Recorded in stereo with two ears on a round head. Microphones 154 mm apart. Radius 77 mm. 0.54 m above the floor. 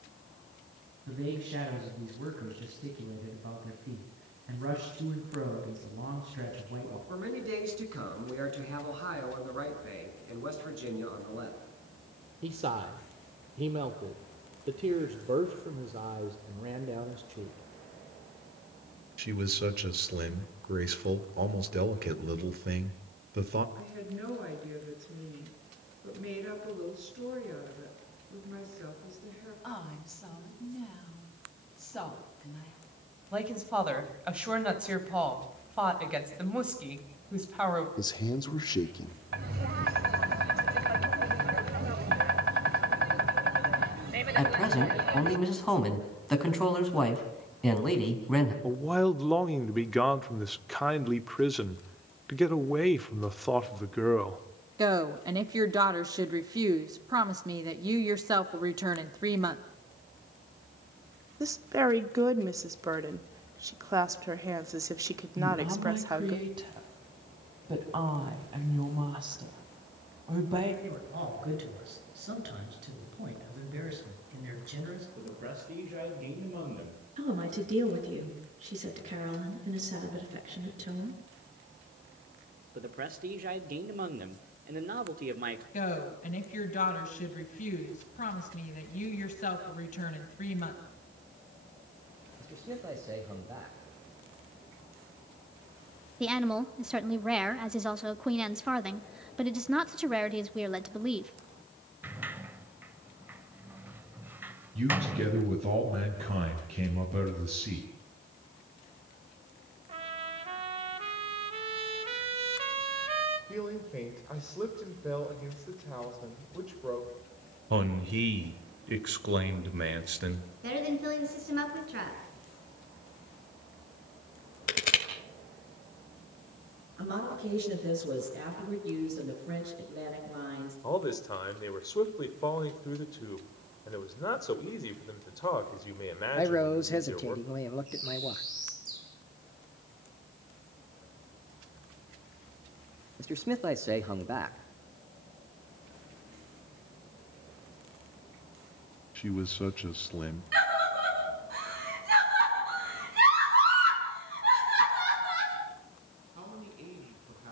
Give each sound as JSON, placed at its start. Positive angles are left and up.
{"t": 1.1, "sound": "a man speaking", "side_deg": -75, "distance_m": 5.0}
{"t": 7.1, "sound": "a man speaking", "side_deg": -80, "distance_m": 6.0}
{"t": 12.4, "sound": "a man speaking", "side_deg": -35, "distance_m": 1.6}
{"t": 19.2, "sound": "a man speaking", "side_deg": -60, "distance_m": 1.9}
{"t": 23.8, "sound": "a woman speaking", "side_deg": -80, "distance_m": 9.5}
{"t": 29.6, "sound": "a woman speaking", "side_deg": 0, "distance_m": 4.0}
{"t": 33.3, "sound": "a woman speaking", "side_deg": -5, "distance_m": 3.5}
{"t": 38.0, "sound": "a man speaking", "side_deg": 25, "distance_m": 1.0}
{"t": 39.3, "sound": "tapping", "side_deg": -60, "distance_m": 1.2}
{"t": 44.4, "sound": "a man speaking", "side_deg": 0, "distance_m": 4.0}
{"t": 48.6, "sound": "a man speaking", "side_deg": 0, "distance_m": 0.9}
{"t": 54.8, "sound": "a woman speaking", "side_deg": -20, "distance_m": 0.9}
{"t": 61.4, "sound": "a woman speaking", "side_deg": -20, "distance_m": 0.9}
{"t": 65.4, "sound": "a woman speaking", "side_deg": -30, "distance_m": 4.0}
{"t": 70.8, "sound": "a man speaking", "side_deg": -70, "distance_m": 6.0}
{"t": 75.2, "sound": "a man speaking", "side_deg": -50, "distance_m": 9.5}
{"t": 77.2, "sound": "a woman speaking", "side_deg": -40, "distance_m": 8.0}
{"t": 82.8, "sound": "a man speaking", "side_deg": -55, "distance_m": 1.6}
{"t": 85.7, "sound": "a woman speaking", "side_deg": 45, "distance_m": 3.0}
{"t": 92.4, "sound": "a man speaking", "side_deg": -20, "distance_m": 3.0}
{"t": 96.2, "sound": "a woman speaking", "side_deg": -5, "distance_m": 1.0}
{"t": 102.0, "sound": "a sliding door", "side_deg": -10, "distance_m": 0.9}
{"t": 104.8, "sound": "a man speaking", "side_deg": -40, "distance_m": 3.5}
{"t": 109.9, "sound": "a trumpet", "side_deg": -35, "distance_m": 1.7}
{"t": 113.5, "sound": "a man speaking", "side_deg": -5, "distance_m": 3.0}
{"t": 117.7, "sound": "a man speaking", "side_deg": -70, "distance_m": 2.0}
{"t": 120.6, "sound": "a woman speaking", "side_deg": -60, "distance_m": 5.5}
{"t": 124.7, "sound": "crushing", "side_deg": 50, "distance_m": 2.0}
{"t": 127.0, "sound": "a woman speaking", "side_deg": -65, "distance_m": 9.5}
{"t": 130.8, "sound": "a man speaking", "side_deg": 20, "distance_m": 2.0}
{"t": 136.4, "sound": "a man speaking", "side_deg": 20, "distance_m": 0.7}
{"t": 137.9, "sound": "a bird", "side_deg": -50, "distance_m": 8.5}
{"t": 143.2, "sound": "a man speaking", "side_deg": -15, "distance_m": 0.8}
{"t": 149.2, "sound": "a man speaking", "side_deg": 10, "distance_m": 0.7}
{"t": 150.5, "sound": "a scream", "side_deg": -60, "distance_m": 7.0}
{"t": 156.3, "sound": "a man speaking", "side_deg": -40, "distance_m": 5.0}